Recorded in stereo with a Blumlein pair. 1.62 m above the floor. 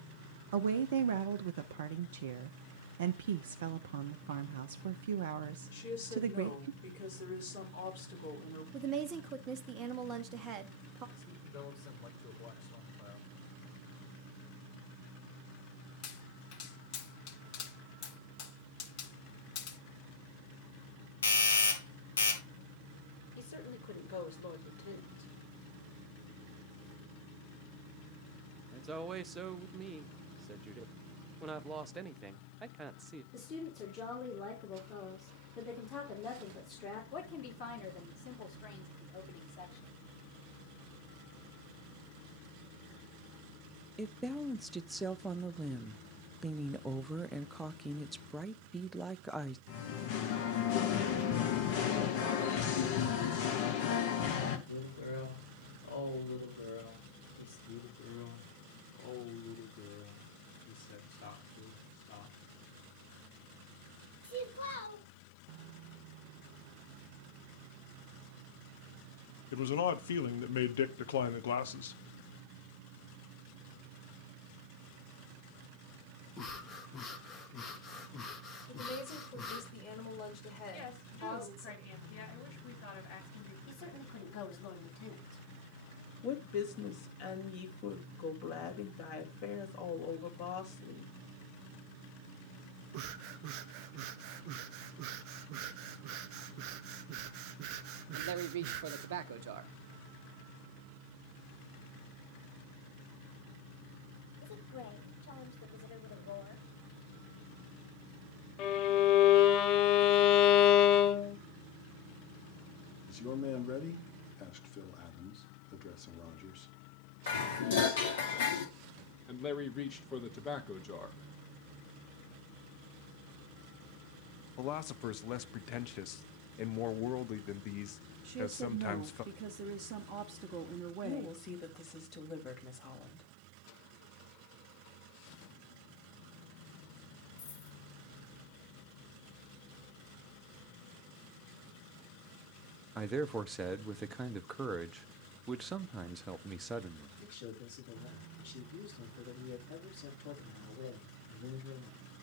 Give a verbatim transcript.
Away they rattled with a parting cheer, and peace fell upon the farmhouse for a few hours. She has said to the no, great because there is some obstacle in her... With amazing quickness, the animal lunged ahead. Pop- She develops them like to a black storm cloud. He certainly couldn't go as Lord Lieutenant. It's always so with me, said Judith. When I've lost anything, I can't see it. The students are jolly, likable fellows, but they can talk of nothing but strap. What can be finer than the simple strains of the opening section? It balanced itself on the limb, leaning over and cocking its bright bead-like eyes. Little girl, oh little girl, it's little girl, oh little girl, he said softly, softly. It was an odd feeling that made Dick decline the glasses. With amazing quickness, the animal lunged ahead. Yes, do, cried Anthea. I wish we thought of asking you. He certainly couldn't go as Lord Lieutenant. What business an ye foot go blabbing thy affairs all over Boston? And then we reached for the tobacco jar. Is it gray? Challenged the visitor with a roar. Is your man ready? Asked Phil Adams, addressing Rogers. And Larry reached for the tobacco jar. Philosophers less pretentious and more worldly than these she have sometimes no, because there is some obstacle in her way. You will see that this is delivered, Miss Holland. I therefore said, with a kind of courage, which sometimes helped me suddenly. Dick showed Bessie the letter, and she abused him for that he had ever sent Tubman her way, and then her life.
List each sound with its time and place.
0.5 s a woman speaking: 60° right, 0.6 m
5.7 s a woman speaking: 65° left, 5 m
8.7 s a woman speaking: 30° right, 0.9 m
11.2 s a man speaking: 45° left, 5.5 m
16.0 s a pop: 40° left, 7.5 m
21.2 s a doorbell: 70° left, 1.5 m
23.4 s a woman speaking: 65° left, 4 m
28.7 s a woman speaking: 15° right, 0.8 m
33.3 s a woman speaking: 35° left, 3 m
37.1 s a woman speaking: 45° left, 4 m
44.0 s a woman speaking: 5° right, 0.7 m
49.7 s singing: 50° left, 1.7 m
54.7 s a man speaking: 70° left, 3 m
57.6 s a man speaking: 55° left, 3.5 m
64.2 s a child speaking: 65° left, 2.5 m
69.5 s a man speaking: 60° left, 0.9 m
76.4 s breathing: 25° left, 1.4 m
78.7 s a woman speaking: 35° left, 4 m
80.7 s a woman speaking: 40° left, 8 m
83.7 s a woman speaking: 40° left, 7.5 m
86.2 s a woman speaking: 45° left, 2.5 m
92.9 s breathing: 40° right, 0.7 m
98.1 s a man speaking: 55° right, 1.0 m
104.4 s a woman speaking: 60° left, 5 m
108.6 s a violin: 40° left, 0.7 m
113.1 s a man speaking: 35° left, 2 m
117.3 s dishes clattering: 60° left, 2.5 m
119.3 s a man speaking: 25° left, 1.1 m
124.6 s a man speaking: 40° left, 0.7 m
128.2 s a woman speaking: 35° right, 0.9 m
131.0 s a woman speaking: 25° left, 3 m
137.4 s a dropped coin: 55° left, 4 m
142.9 s a man speaking: 15° right, 0.9 m
147.2 s a man speaking: 55° left, 4.5 m